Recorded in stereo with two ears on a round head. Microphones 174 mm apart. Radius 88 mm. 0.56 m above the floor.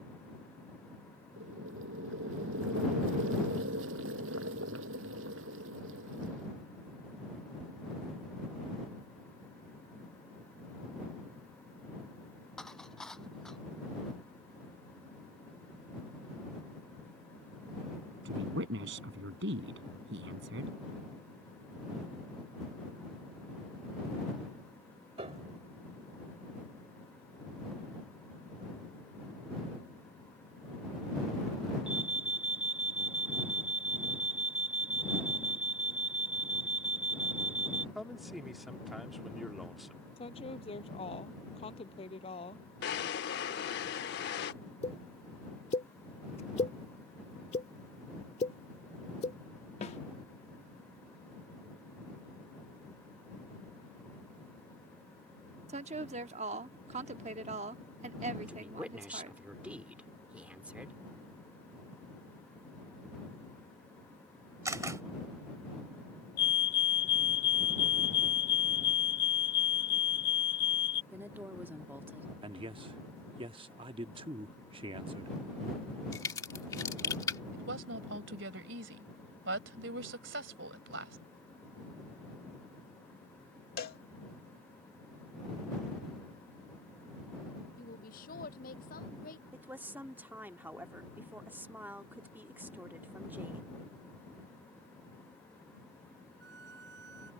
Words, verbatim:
To be witness of your deed, he answered. Come and see me sometimes when you're lonesome. Sancho observed all, contemplated all. Sancho observed all, contemplated all, and everything to be witness his heart. Of your deed, he answered. Then a door was unbolted. And yes, yes, I did too, she answered. It was not altogether easy, but they were successful at last. It was some time, however, before a smile could be extorted from Jane.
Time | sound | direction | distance
1.4 | boiling | 70° right (ahead or behind) | ?
12.6 | dishes clattering | 5° left (ahead or behind) | ?
18.2 | a woman speaking | 75° right (ahead or behind) | ?
25.2 | a piano | 30° right (ahead or behind) | ?
31.9 | an alarm | 5° right (ahead or behind) | ?
38.0 | a man speaking | centre (ahead or behind) | ?
40.2 | a woman speaking | 30° left (ahead or behind) | ?
42.8 | a drawer | 60° left (ahead or behind) | ?
44.8 | a pop | 35° left (ahead or behind) | ?
49.8 | a snare drum | 35° left (ahead or behind) | ?
55.7 | a woman speaking | 35° right (ahead or behind) | ?
58.5 | a woman speaking | 5° right (ahead or behind) | ?
64.7 | a camera shutter | 15° right (ahead or behind) | ?
66.4 | a fire alarm | 50° left (ahead or behind) | ?
71.1 | a woman speaking | 10° right (ahead or behind) | ?
72.4 | a man speaking | 30° right (ahead or behind) | ?
76.1 | a crack | 20° left (ahead or behind) | ?
77.5 | a woman speaking | 70° right (ahead or behind) | ?
83.8 | a cowbell | 50° left (ahead or behind) | ?
87.8 | a woman speaking | 45° left (ahead or behind) | ?
89.5 | a woman speaking | 10° right (ahead or behind) | ?
96.4 | a violin | 60° right (ahead or behind) | ?